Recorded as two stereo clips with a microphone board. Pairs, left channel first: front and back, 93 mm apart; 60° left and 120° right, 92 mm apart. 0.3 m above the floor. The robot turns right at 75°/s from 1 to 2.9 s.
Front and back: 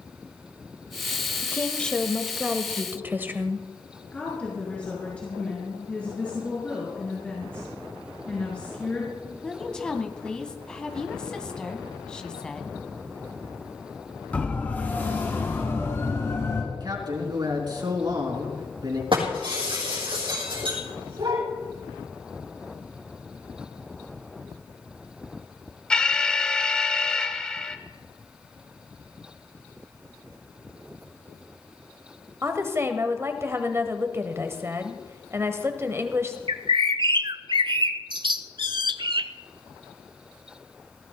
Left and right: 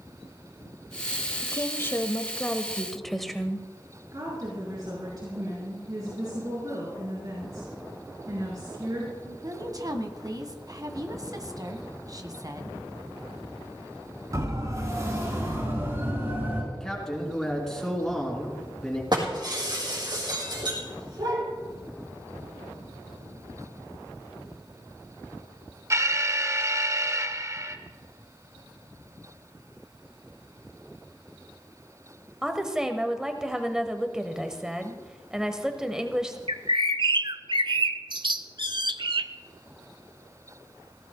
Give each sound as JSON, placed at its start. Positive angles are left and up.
{"t": 1.4, "sound": "a woman speaking", "azimuth_deg": 35, "distance_m": 1.1}
{"t": 4.1, "sound": "a woman speaking", "azimuth_deg": -75, "distance_m": 4.5}
{"t": 9.2, "sound": "a woman speaking", "azimuth_deg": -80, "distance_m": 2.0}
{"t": 14.3, "sound": "a siren", "azimuth_deg": -75, "distance_m": 4.5}
{"t": 16.7, "sound": "a man speaking", "azimuth_deg": 145, "distance_m": 3.5}
{"t": 19.1, "sound": "breaking glass", "azimuth_deg": -160, "distance_m": 5.5}
{"t": 25.9, "sound": "an alarm", "azimuth_deg": -75, "distance_m": 1.0}
{"t": 32.4, "sound": "a woman speaking", "azimuth_deg": 165, "distance_m": 1.4}
{"t": 36.5, "sound": "a bird", "azimuth_deg": -150, "distance_m": 0.7}